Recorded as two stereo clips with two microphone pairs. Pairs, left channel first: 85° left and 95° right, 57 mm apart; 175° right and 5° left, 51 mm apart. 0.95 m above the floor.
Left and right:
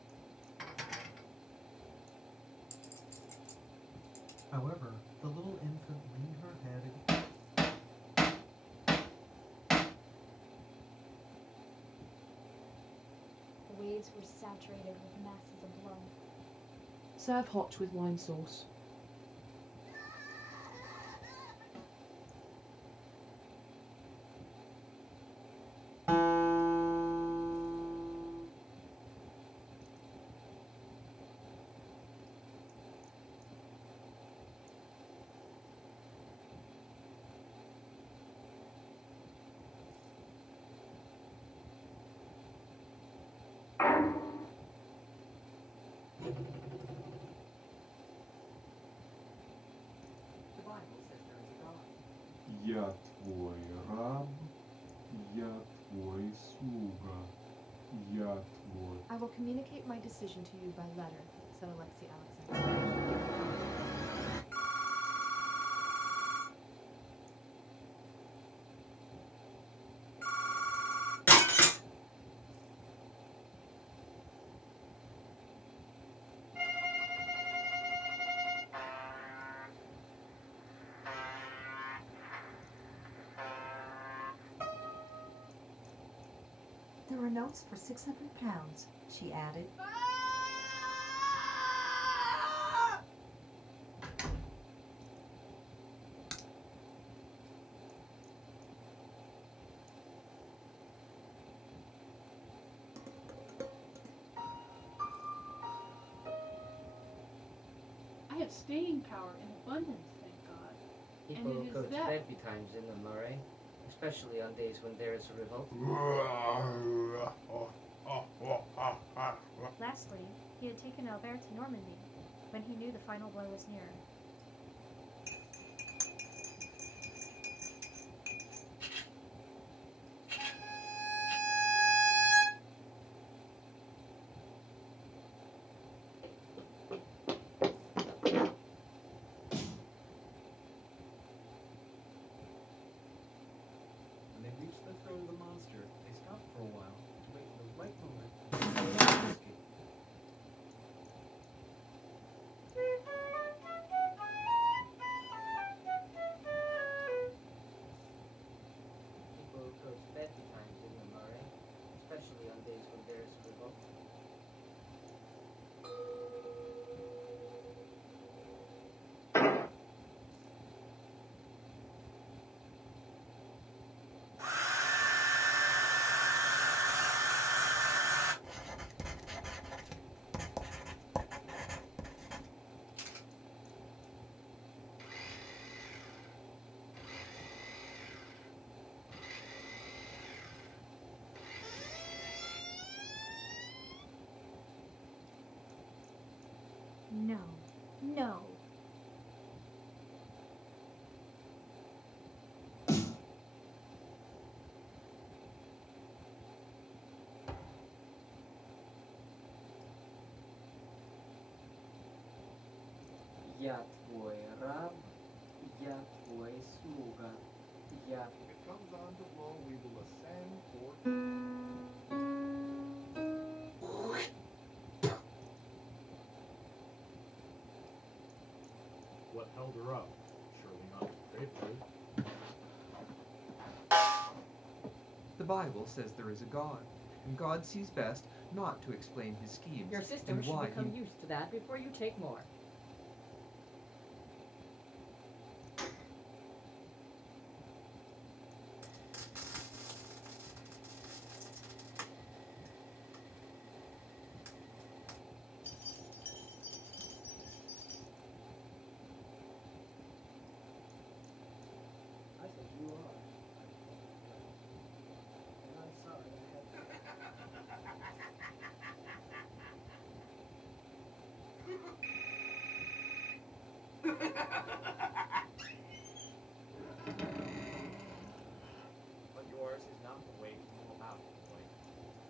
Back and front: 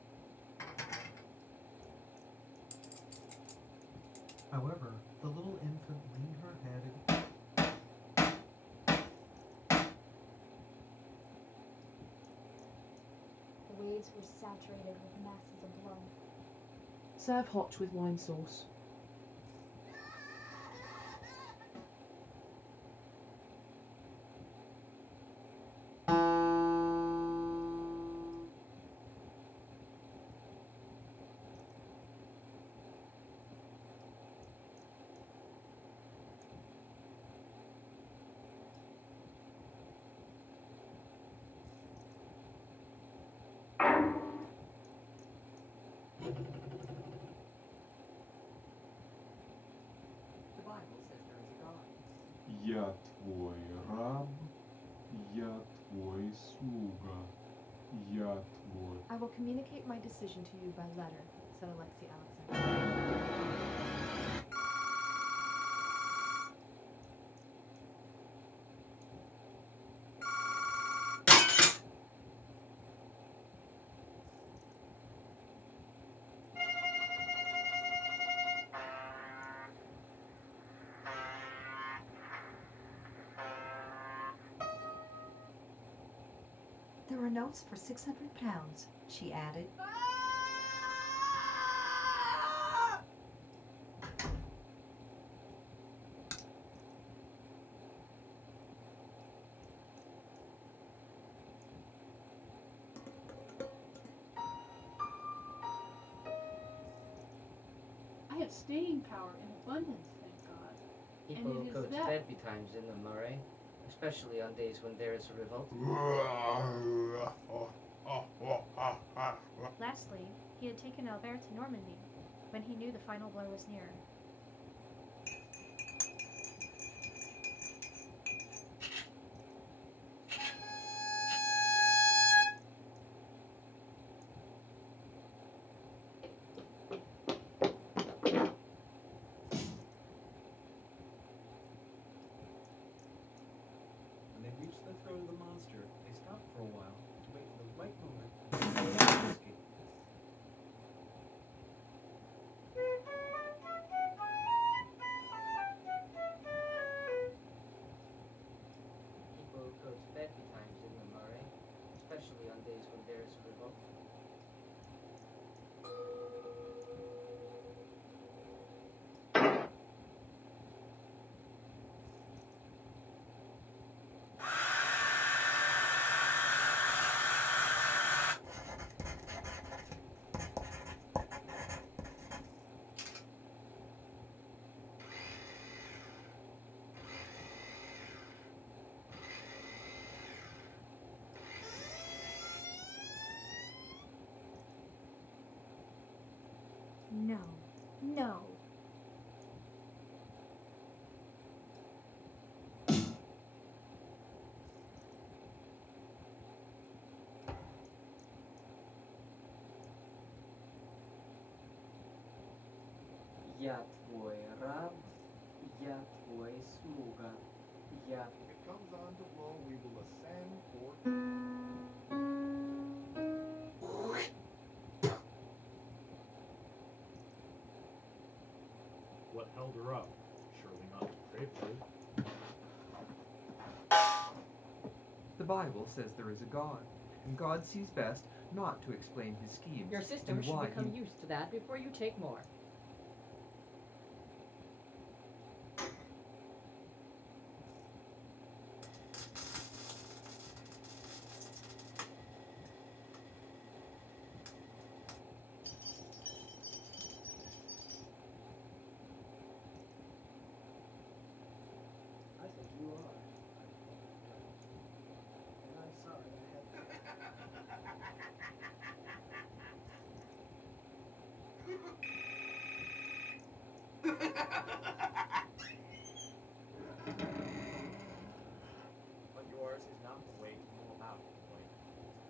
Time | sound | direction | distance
0.6 | dishes clattering | 175° left | 0.7 m
2.7 | a clink | 125° left | 1.2 m
4.5 | a man speaking | 40° right | 2.5 m
7.1 | hammering | 170° left | 0.7 m
13.7 | a woman speaking | straight behind | 1.1 m
17.2 | a woman speaking | 170° right | 0.6 m
19.9 | crying | 50° right | 1.7 m
21.8 | a snare drum | 175° right | 1.2 m
26.1 | a guitar | 45° right | 1.9 m
43.8 | a clunk | 120° left | 0.5 m
46.2 | cutlery clinking | 55° right | 1.7 m
50.6 | a woman speaking | 140° left | 1.3 m
52.5 | a man speaking | 100° right | 1.2 m
59.1 | a woman speaking | straight behind | 0.6 m
62.5 | a chime | 110° left | 0.9 m
64.5 | a phone ringing | 145° left | 0.9 m
71.3 | breaking glass | 130° left | 1.3 m
76.5 | a violin | 30° right | 1.8 m
78.7 | a buzzer | 25° right | 2.5 m
84.6 | a piano | 40° right | 2.5 m
87.1 | a woman speaking | 85° right | 1.2 m
89.8 | a shout | straight ahead | 1.3 m
94.0 | a door slam | 20° right | 0.8 m
96.3 | a crack | 170° left | 0.9 m
103.0 | dishes clattering | 125° right | 0.5 m
104.4 | a piano | 70° right | 1.0 m
108.3 | a woman speaking | 5° right | 2 m
111.3 | a man speaking | 45° right | 1.5 m
115.7 | laughter | 130° left | 0.6 m
119.8 | a woman speaking | 130° left | 0.6 m
125.3 | cutlery clinking | 130° right | 1.1 m
128.8 | a camera shutter | 35° right | 1.8 m
130.4 | a violin | 155° left | 1.1 m
136.2 | running footsteps | 65° right | 1.4 m
139.5 | a snare drum | 15° right | 1.8 m
144.3 | a man speaking | 45° right | 1.9 m
148.5 | a crack | 150° left | 0.5 m
152.8 | a flute | 170° left | 1.0 m
159.4 | a man speaking | 50° right | 1.7 m
165.8 | a clink | 25° right | 0.8 m
169.3 | an explosion | 105° left | 0.6 m
174.4 | a hair dryer | 120° right | 0.9 m
178.4 | writing | 10° right | 0.5 m
183.0 | a camera shutter | 40° right | 1.2 m
185.0 | a blender | 5° left | 0.9 m
191.6 | a squeak | 165° left | 0.5 m
197.1 | a woman speaking | 145° right | 0.6 m
202.9 | a snare drum | 110° left | 0.9 m
207.5 | a thud | 15° right | 2.5 m
213.4 | a man speaking | 45° right | 2 m
218.4 | a man speaking | 10° left | 1.4 m
221.0 | a piano | 5° right | 1.4 m
223.8 | throat clearing | straight ahead | 1.5 m
229.3 | a man speaking | 80° left | 0.6 m
231.0 | footsteps | 105° right | 1.0 m
233.9 | a snare drum | 135° right | 0.9 m
235.4 | a woman speaking | 155° left | 0.6 m
239.9 | a woman speaking | 50° left | 0.8 m
245.8 | a gunshot | 170° left | 0.8 m
248.8 | frying | 45° right | 2 m
255.6 | keys jangling | 140° left | 0.8 m
262.4 | a man speaking | 45° right | 2.5 m
266.7 | laughter | 30° right | 2.5 m
272.0 | a phone ringing | 80° right | 1.1 m
274.0 | laughter | 85° left | 0.7 m
275.6 | a squeak | 10° left | 1.6 m
279.4 | a man speaking | 10° left | 1.1 m